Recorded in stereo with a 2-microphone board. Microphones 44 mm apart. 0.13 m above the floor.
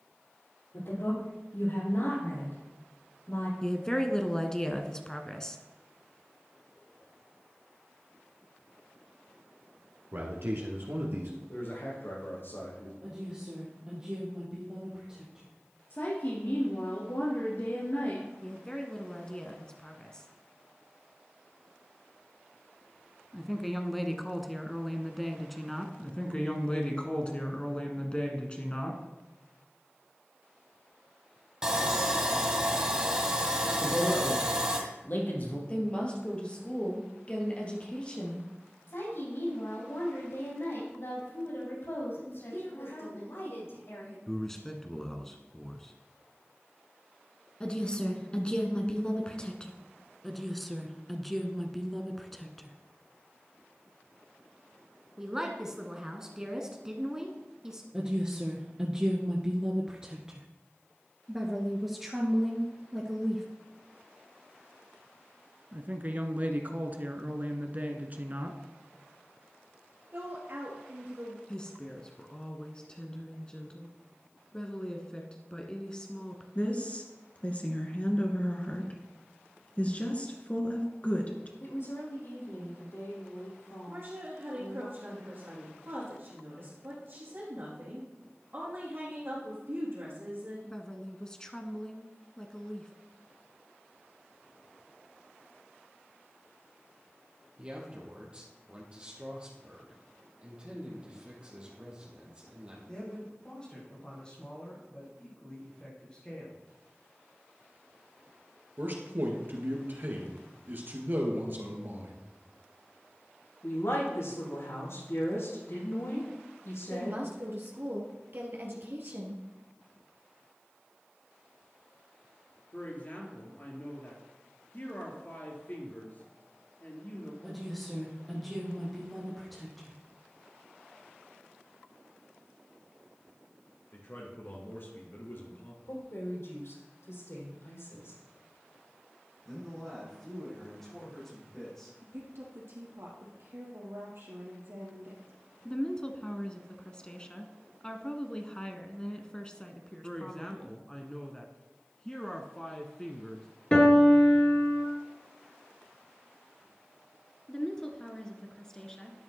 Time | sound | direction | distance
0.7 | a woman speaking | 70° left (ahead or behind) | 5.5 m
3.6 | a woman speaking | 15° left (ahead or behind) | 1.1 m
10.1 | a man speaking | 55° right (ahead or behind) | 3 m
11.5 | a man speaking | 55° left (ahead or behind) | 6 m
13.0 | a woman speaking | 15° right (ahead or behind) | 4 m
15.9 | a woman speaking | 60° left (ahead or behind) | 3 m
18.4 | a woman speaking | 20° left (ahead or behind) | 1.2 m
23.3 | a woman speaking | centre (ahead or behind) | 1.1 m
26.0 | a woman speaking | 25° left (ahead or behind) | 1.7 m
31.6 | sawing | 20° right (ahead or behind) | 2.5 m
33.8 | a man speaking | 50° left (ahead or behind) | 4.5 m
35.7 | a woman speaking | 25° left (ahead or behind) | 3.5 m
38.9 | a woman speaking | 70° left (ahead or behind) | 5.5 m
42.5 | a woman speaking | 65° left (ahead or behind) | 5.5 m
44.3 | a man speaking | 10° left (ahead or behind) | 1.2 m
47.6 | a woman speaking | 20° left (ahead or behind) | 1.7 m
50.2 | a woman speaking | centre (ahead or behind) | 1.2 m
55.2 | a woman speaking | 10° right (ahead or behind) | 1.4 m
57.9 | a woman speaking | 20° right (ahead or behind) | 1.6 m
61.3 | a woman speaking | 5° right (ahead or behind) | 1.7 m
65.7 | a woman speaking | 40° right (ahead or behind) | 1.3 m
70.1 | a woman speaking | 55° right (ahead or behind) | 2.5 m
71.5 | a woman speaking | 20° left (ahead or behind) | 1.3 m
76.5 | a woman speaking | 30° left (ahead or behind) | 2 m
81.6 | a woman speaking | 65° left (ahead or behind) | 5 m
83.9 | a woman speaking | 45° right (ahead or behind) | 5.5 m
90.6 | a woman speaking | 15° left (ahead or behind) | 1.1 m
97.6 | a man speaking | 20° right (ahead or behind) | 4 m
102.9 | a man speaking | 20° left (ahead or behind) | 7 m
108.8 | a man speaking | 50° right (ahead or behind) | 3 m
113.6 | a woman speaking | 80° left | 6 m
116.9 | a woman speaking | 55° right (ahead or behind) | 2.5 m
122.7 | a man speaking | 40° left (ahead or behind) | 3 m
127.4 | a woman speaking | centre (ahead or behind) | 6 m
133.9 | a man speaking | 55° left (ahead or behind) | 3 m
135.8 | a woman speaking | 75° left (ahead or behind) | 6 m
139.4 | a man speaking | 10° left (ahead or behind) | 6.5 m
142.0 | a woman speaking | 65° right (ahead or behind) | 4 m
145.7 | a woman speaking | 20° left (ahead or behind) | 1.0 m
150.0 | a man speaking | 15° left (ahead or behind) | 1.1 m
153.7 | a piano | 25° left (ahead or behind) | 1.7 m
157.5 | a woman speaking | 15° left (ahead or behind) | 1.6 m